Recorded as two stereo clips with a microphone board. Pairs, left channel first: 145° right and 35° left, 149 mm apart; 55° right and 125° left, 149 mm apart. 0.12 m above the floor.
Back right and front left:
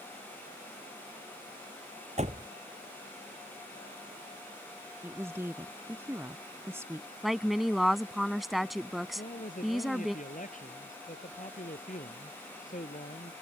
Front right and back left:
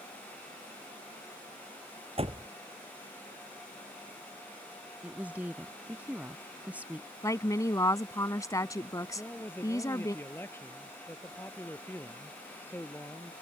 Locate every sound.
2.2 s a door slam: 75° left
5.0 s a woman speaking: 65° left
7.2 s a woman speaking: 55° right
9.2 s a man speaking: 130° right